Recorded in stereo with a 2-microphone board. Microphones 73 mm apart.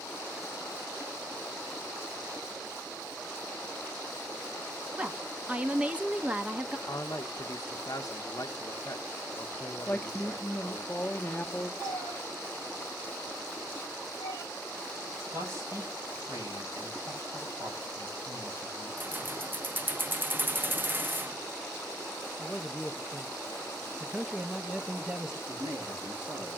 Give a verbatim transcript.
Well, I am amazingly glad I have got... Our light produced a thousand delightful effects. Like Newton and falling apples. Dusty trees and tropical forests and it was a beautiful thing. The country had not yet been devastated.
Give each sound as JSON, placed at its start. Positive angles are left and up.
{"t": 5.0, "sound": "a woman speaking", "side_deg": -15, "distance_m": 1.0}
{"t": 6.9, "sound": "a man speaking", "side_deg": 50, "distance_m": 0.7}
{"t": 9.9, "sound": "a woman speaking", "side_deg": 25, "distance_m": 0.8}
{"t": 11.8, "sound": "a cat meowing", "side_deg": -55, "distance_m": 8.5}
{"t": 15.3, "sound": "a man speaking", "side_deg": -40, "distance_m": 5.0}
{"t": 19.0, "sound": "keys jangling", "side_deg": -25, "distance_m": 0.6}
{"t": 22.4, "sound": "a man speaking", "side_deg": -5, "distance_m": 0.6}
{"t": 25.5, "sound": "a man speaking", "side_deg": -30, "distance_m": 8.5}